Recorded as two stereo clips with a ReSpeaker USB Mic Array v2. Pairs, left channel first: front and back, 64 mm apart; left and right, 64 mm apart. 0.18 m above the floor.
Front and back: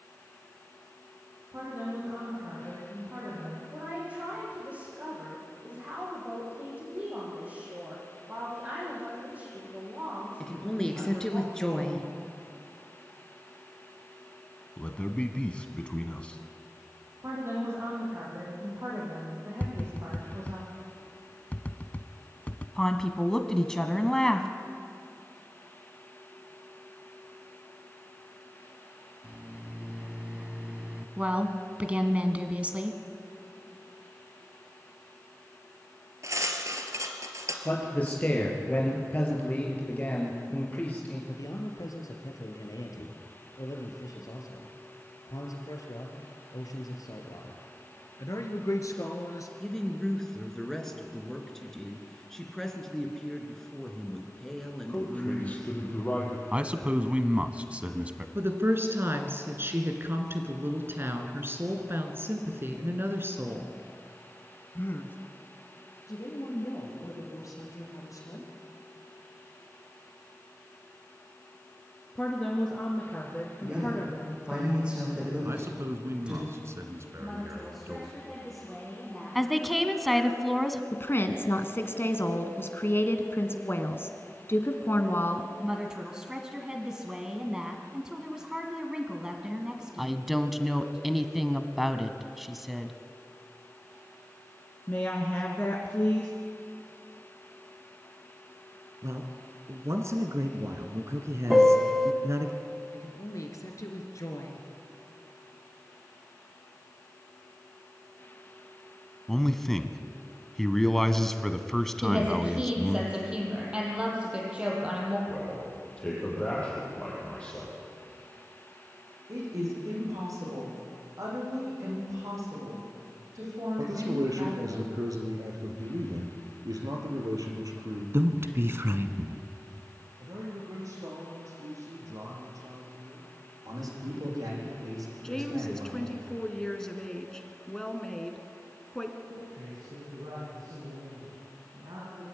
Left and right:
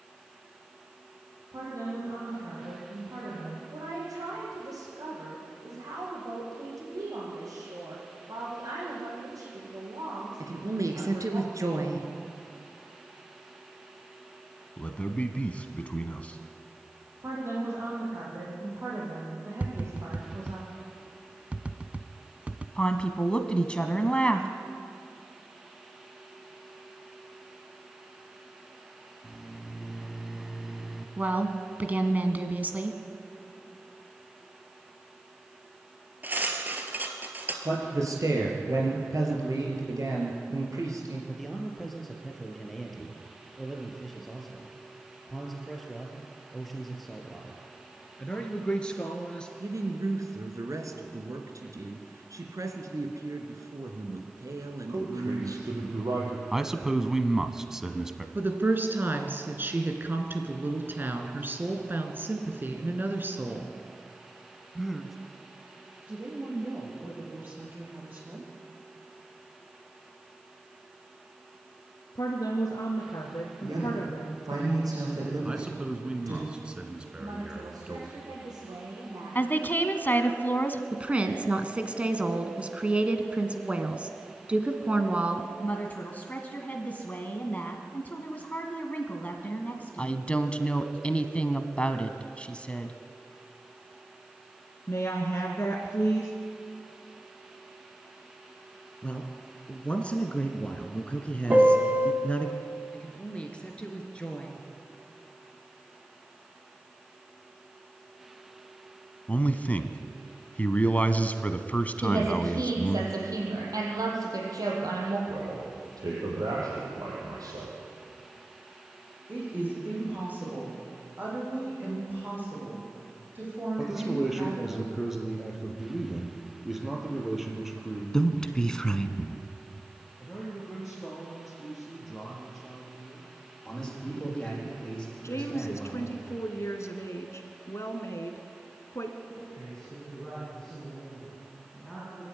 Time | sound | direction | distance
1.5 | a woman speaking | 125° right | 7.5 m
3.7 | a woman speaking | 115° right | 9.5 m
10.4 | a woman speaking | 75° right | 3 m
14.8 | a man speaking | 50° left | 1.1 m
17.2 | a woman speaking | 135° right | 8 m
19.6 | tapping | 40° right | 0.8 m
22.8 | a woman speaking | 60° left | 1.1 m
29.2 | a microwave | 165° right | 0.9 m
31.2 | a woman speaking | 130° right | 1.7 m
36.2 | cutlery clinking | 150° right | 2 m
37.6 | a man speaking | 65° right | 4 m
41.3 | a man speaking | straight ahead | 3 m
48.2 | a man speaking | 15° left | 2.5 m
49.6 | a woman speaking | 80° right | 2.5 m
54.9 | a man speaking | 65° right | 5 m
56.5 | a man speaking | 160° right | 1.1 m
58.4 | a woman speaking | 140° right | 2.5 m
64.8 | a man speaking | straight ahead | 1.6 m
66.1 | a woman speaking | 35° right | 5 m
72.2 | a woman speaking | 70° left | 2.5 m
73.6 | a man speaking | 105° right | 8 m
75.5 | a man speaking | 160° right | 2.5 m
77.2 | a woman speaking | 90° right | 8 m
79.3 | a woman speaking | 90° left | 1.2 m
80.9 | a woman speaking | 30° right | 1.7 m
85.6 | a woman speaking | 115° left | 1.8 m
90.0 | a woman speaking | 95° left | 1.0 m
94.9 | a woman speaking | 50° left | 2.0 m
99.0 | a man speaking | 155° left | 1.9 m
101.5 | a piano | 90° right | 1.3 m
102.9 | a woman speaking | 20° left | 3 m
109.3 | a man speaking | 80° left | 1.1 m
112.0 | a woman speaking | 110° right | 6 m
115.3 | a man speaking | 75° right | 7 m
119.3 | a woman speaking | 150° right | 9.5 m
123.8 | a man speaking | 175° right | 4 m
128.1 | a man speaking | 165° left | 1.4 m
130.2 | a man speaking | straight behind | 4.5 m
133.7 | a man speaking | 170° left | 7 m
135.2 | a woman speaking | 80° left | 2 m
139.3 | a man speaking | 170° left | 9 m